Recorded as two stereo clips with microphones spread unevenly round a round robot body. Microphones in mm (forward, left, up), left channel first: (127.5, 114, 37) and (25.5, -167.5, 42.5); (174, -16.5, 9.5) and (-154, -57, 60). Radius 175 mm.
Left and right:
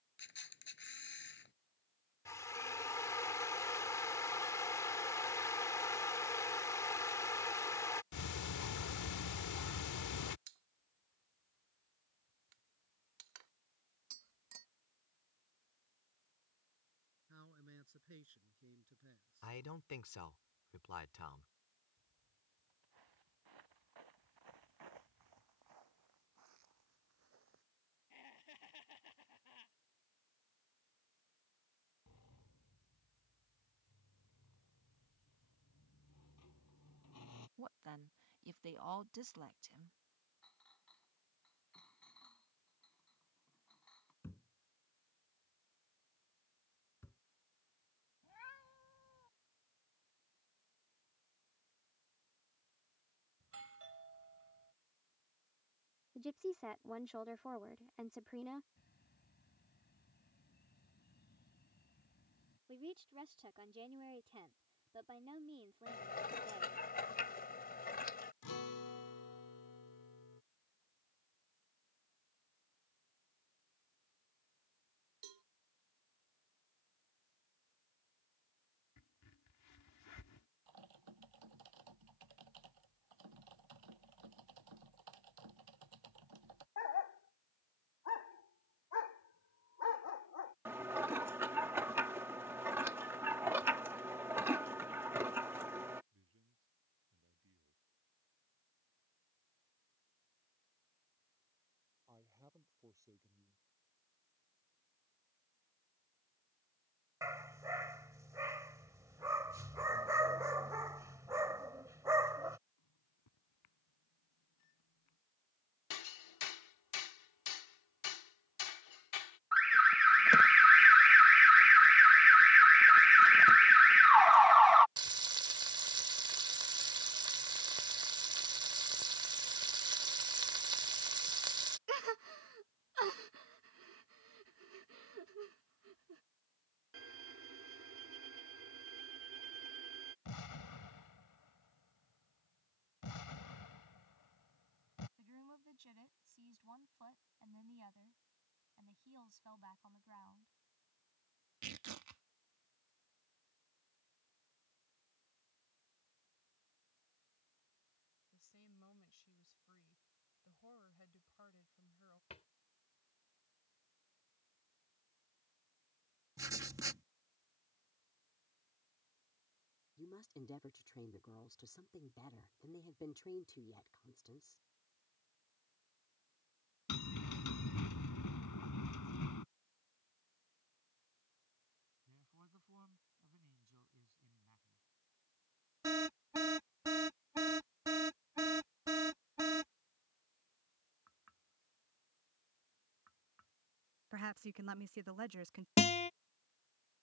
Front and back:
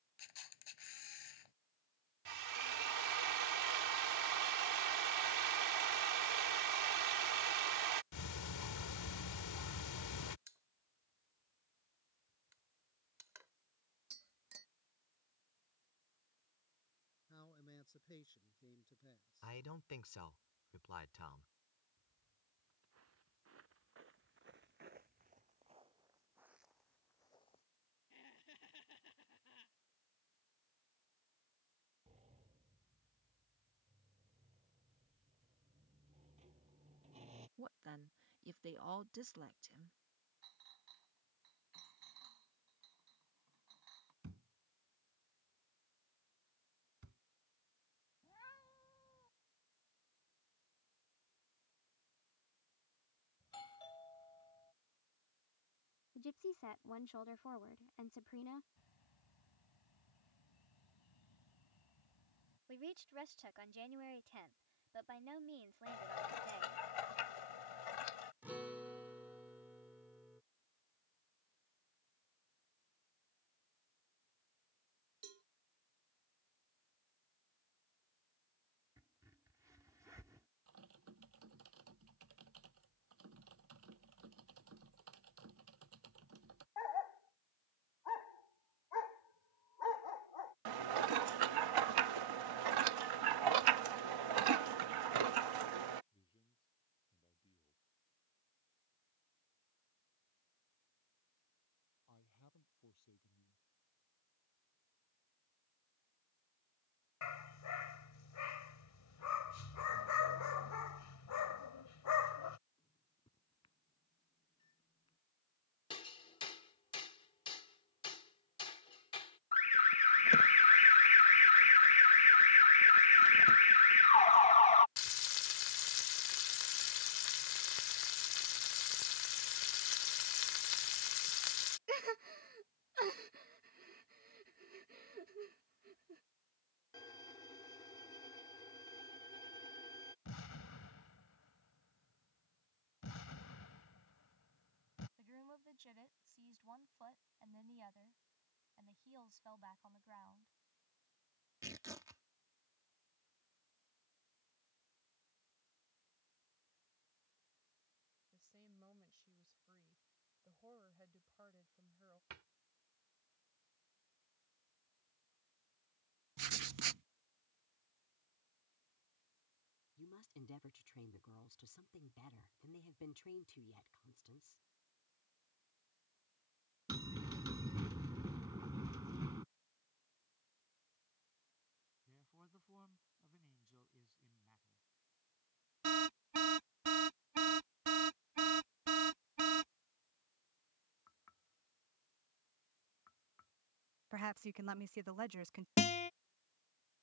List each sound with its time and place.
0.2 s a camera shutter: 20° left
2.2 s a drill: 150° left
8.1 s ticking: 45° left
10.5 s a pop: 95° right
14.1 s tapping: 110° right
17.3 s a man speaking: 70° right
19.4 s a man speaking: 50° left
22.0 s footsteps: 135° right; by 27.6 s 65° right
28.1 s laughter: 65° left
32.1 s a sliding door: 115° left
37.6 s a woman speaking: 115° right
40.4 s a clink: 155° left
44.2 s a thud: 155° left
48.2 s a cat meowing: 85° left
53.4 s a doorbell: 70° right
56.1 s a woman speaking: 20° right
58.8 s a bird: 15° left
62.7 s a woman speaking: 175° left
65.9 s dishes clattering: 10° left
68.4 s a guitar: 100° left
75.2 s a cowbell: 130° right
79.0 s a crack: 105° left
80.7 s typing on a keyboard: 130° right
86.8 s a dog barking: 35° left
90.7 s dishes clattering: 165° left
96.1 s a man speaking: 70° right
102.1 s a man speaking: 30° right
107.2 s a dog barking: 30° right
112.8 s a microwave: 85° left
115.9 s hammering: 80° left
119.5 s an alarm: 20° right
125.0 s frying: 40° right
131.9 s a gasp: 110° right
136.9 s a violin: 70° right
140.2 s an explosion: 60° left
145.2 s a woman speaking: 155° right
151.6 s tearing paper: 90° right
158.3 s a woman speaking: 105° left
162.3 s a cupboard door: 140° left
166.4 s writing: 170° left
170.0 s a woman speaking: 5° right
176.9 s a bell: 110° left
182.1 s a man speaking: 85° right
185.8 s an alarm: 170° left
191.1 s knocking: 75° right
194.1 s a woman speaking: 145° right
195.8 s a guitar: 25° left